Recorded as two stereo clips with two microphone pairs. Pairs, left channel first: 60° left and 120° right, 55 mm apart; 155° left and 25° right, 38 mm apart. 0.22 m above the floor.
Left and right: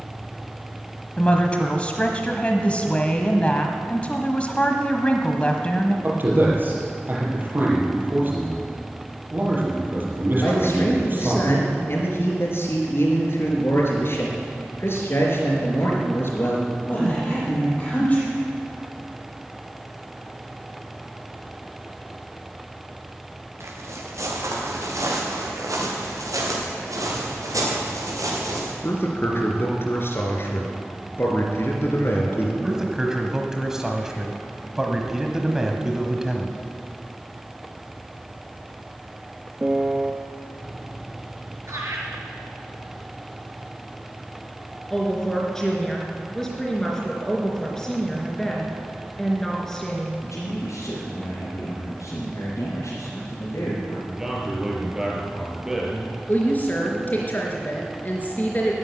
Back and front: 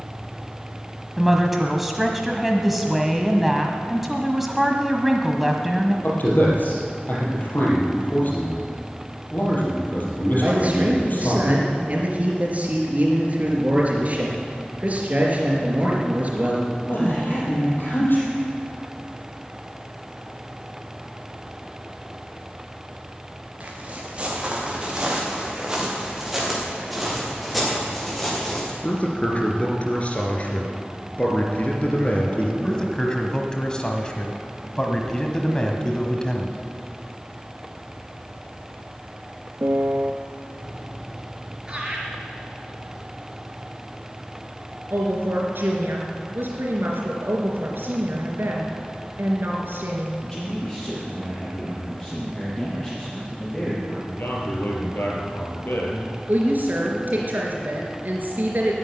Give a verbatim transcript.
The mother turtle stretched her head this way and that until there was hardly a wrinkle left in her neck. Up to this, I could define forcibly, largely because of the mystery. Like a stranger's son, in the heat that seeped even through the boards of the ship, Chris judged that the Morton was, well, what a happening country. Bertha Kircher looked her astonishment, but repeated the demand to the Bertha Kircher looked her astonishment, but repeated the demand to the lieutenant. Oglethorpe Junior was pretty much what Oglethorpe Senior had been, and notwithstanding, gee, certainly I have one senior again. She's very good. John, you're looking back on the bed. Will you, sir, take charge of it and see that it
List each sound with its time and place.
1.2 s a woman speaking: 50° left, 1.3 m
6.0 s a man speaking: 175° right, 4.5 m
10.4 s a man speaking: 20° left, 4 m
16.8 s a woman speaking: 125° left, 7.5 m
23.6 s footsteps: 85° right, 4 m; by 28.7 s 125° right, 6 m
28.8 s a man speaking: 100° left, 3 m
32.6 s a man speaking: 170° left, 1.3 m
39.6 s a piano: 50° right, 1.2 m
41.7 s laughter: 100° right, 4 m
44.9 s a woman speaking: 20° right, 3.5 m
50.2 s a man speaking: 75° left, 5 m
54.1 s a man speaking: 155° left, 4 m
56.3 s a woman speaking: 5° left, 3.5 m